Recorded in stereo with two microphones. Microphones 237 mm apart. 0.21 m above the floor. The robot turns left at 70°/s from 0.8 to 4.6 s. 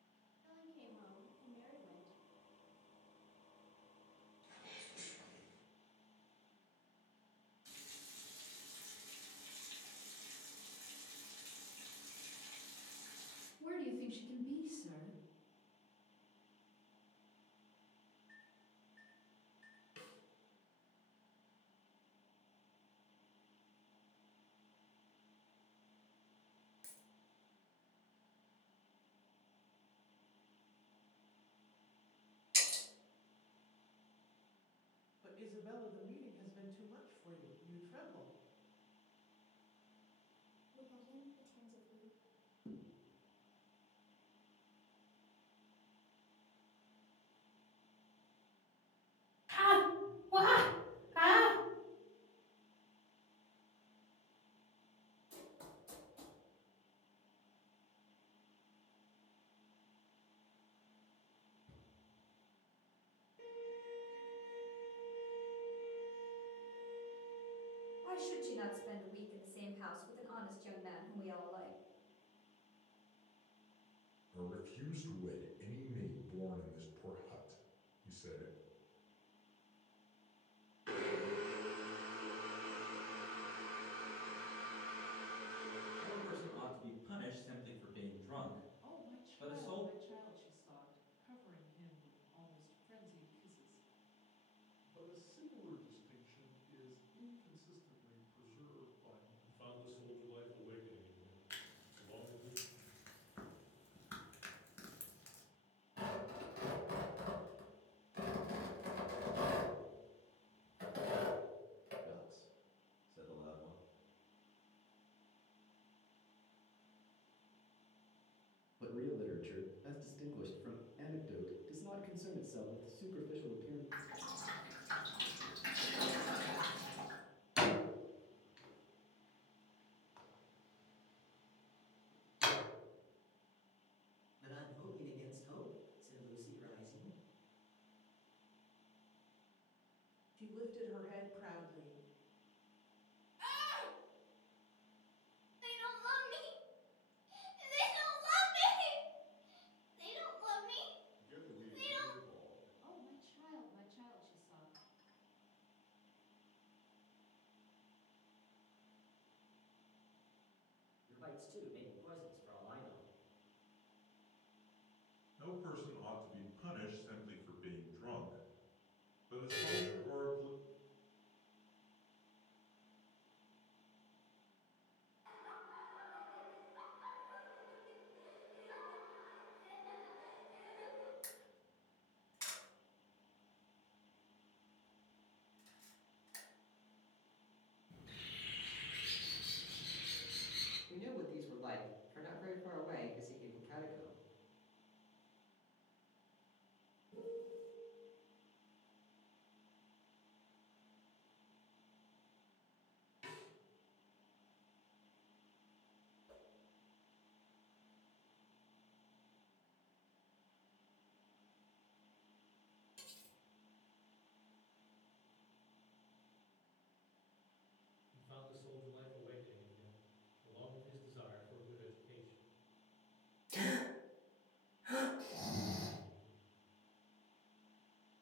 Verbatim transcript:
Helen came home, and Mary went. Where do you think she can be, sir? But Isabella, the meeting has been too much for you. You tremble. Look at him attentively. Why should she not spend a week in the same house with an honest young man whom we all like? I refuse to wed any maid born in this poor hut. You said it. One person ought to be punished simply for being drunk. Oh, my child, but a soul... my child, she sobbed, covering him with almost frenzied kisses. But a similar distinction is inconsistently preserved by him. Found the soul to life awakening in him. Along with it. Ducks, said the loud one. But real literature, as distinguished from anecdote, does not concern itself with superficial appearance. But I'm hoping against hope, said Lucy, rising. She lifted her head proudly. Ah! They don't love me! They don't love me! They don't love me! They don't... Oh, my child, my child, she sobbed. Your bites, too, may be poisonous for all I know. No person ought to be punished simply for being drunk, but a soldier or a pol- We knew what these were like, for not very far away is the Hidden Catacomb. He found the soul to life awakening in him, along with his desire for a good education.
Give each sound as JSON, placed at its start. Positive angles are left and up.
{"t": 0.4, "sound": "a woman speaking", "azimuth_deg": -175, "distance_m": 1.4}
{"t": 4.4, "sound": "a sneeze", "side_deg": 40, "distance_m": 1.3}
{"t": 7.7, "sound": "a running tap", "side_deg": -15, "distance_m": 0.8}
{"t": 13.6, "sound": "a woman speaking", "side_deg": 50, "distance_m": 1.4}
{"t": 18.3, "sound": "a microwave", "side_deg": -5, "distance_m": 0.8}
{"t": 20.0, "sound": "a snare drum", "side_deg": 75, "distance_m": 0.5}
{"t": 26.8, "sound": "a dropped coin", "side_deg": -55, "distance_m": 0.8}
{"t": 32.5, "sound": "breaking glass", "side_deg": -40, "distance_m": 0.7}
{"t": 35.2, "sound": "a woman speaking", "side_deg": 0, "distance_m": 1.2}
{"t": 40.7, "sound": "a woman speaking", "side_deg": -15, "distance_m": 1.9}
{"t": 42.6, "sound": "a thud", "side_deg": 10, "distance_m": 0.6}
{"t": 49.5, "sound": "a scream", "side_deg": -10, "distance_m": 1.1}
{"t": 55.3, "sound": "running footsteps", "side_deg": -60, "distance_m": 1.5}
{"t": 61.7, "sound": "a cupboard door", "side_deg": -50, "distance_m": 1.2}
{"t": 63.4, "sound": "a violin", "side_deg": 40, "distance_m": 0.7}
{"t": 68.0, "sound": "a woman speaking", "side_deg": 15, "distance_m": 1.4}
{"t": 74.3, "sound": "a man speaking", "side_deg": 10, "distance_m": 1.9}
{"t": 80.9, "sound": "a blender", "side_deg": -60, "distance_m": 0.9}
{"t": 86.0, "sound": "a man speaking", "side_deg": 25, "distance_m": 1.0}
{"t": 88.8, "sound": "a woman speaking", "side_deg": 0, "distance_m": 1.5}
{"t": 94.9, "sound": "a man speaking", "side_deg": -35, "distance_m": 1.8}
{"t": 99.4, "sound": "a man speaking", "side_deg": 30, "distance_m": 1.0}
{"t": 101.5, "sound": "tearing paper", "side_deg": 10, "distance_m": 0.9}
{"t": 106.0, "sound": "tearing paper", "side_deg": -40, "distance_m": 1.3}
{"t": 112.0, "sound": "a man speaking", "side_deg": -30, "distance_m": 1.1}
{"t": 118.8, "sound": "a man speaking", "side_deg": 5, "distance_m": 1.0}
{"t": 123.9, "sound": "dripping", "side_deg": -15, "distance_m": 1.9}
{"t": 127.6, "sound": "a door slam", "side_deg": -5, "distance_m": 0.8}
{"t": 134.4, "sound": "a man speaking", "side_deg": 40, "distance_m": 1.5}
{"t": 140.4, "sound": "a woman speaking", "side_deg": -5, "distance_m": 1.0}
{"t": 143.4, "sound": "a scream", "side_deg": -15, "distance_m": 1.0}
{"t": 145.6, "sound": "crying", "side_deg": -25, "distance_m": 0.9}
{"t": 151.2, "sound": "a man speaking", "side_deg": 5, "distance_m": 1.2}
{"t": 152.8, "sound": "a woman speaking", "side_deg": -5, "distance_m": 1.5}
{"t": 154.7, "sound": "a clink", "side_deg": -60, "distance_m": 1.8}
{"t": 161.1, "sound": "a man speaking", "side_deg": -25, "distance_m": 2.0}
{"t": 165.4, "sound": "a man speaking", "side_deg": -55, "distance_m": 1.9}
{"t": 169.5, "sound": "a buzzer", "side_deg": -20, "distance_m": 0.8}
{"t": 175.2, "sound": "laughter", "side_deg": 0, "distance_m": 1.0}
{"t": 181.2, "sound": "a camera shutter", "side_deg": 10, "distance_m": 2.0}
{"t": 187.9, "sound": "a bird", "side_deg": 45, "distance_m": 0.6}
{"t": 190.9, "sound": "a man speaking", "side_deg": 40, "distance_m": 1.3}
{"t": 197.1, "sound": "a piano", "side_deg": 50, "distance_m": 1.3}
{"t": 203.2, "sound": "a snare drum", "side_deg": -30, "distance_m": 0.9}
{"t": 206.3, "sound": "a whoosh", "side_deg": -5, "distance_m": 0.8}
{"t": 213.0, "sound": "cutlery clinking", "side_deg": -35, "distance_m": 2.0}
{"t": 218.1, "sound": "a man speaking", "side_deg": -45, "distance_m": 1.4}
{"t": 223.5, "sound": "a gasp", "side_deg": -35, "distance_m": 1.8}
{"t": 225.2, "sound": "snoring", "side_deg": 20, "distance_m": 1.1}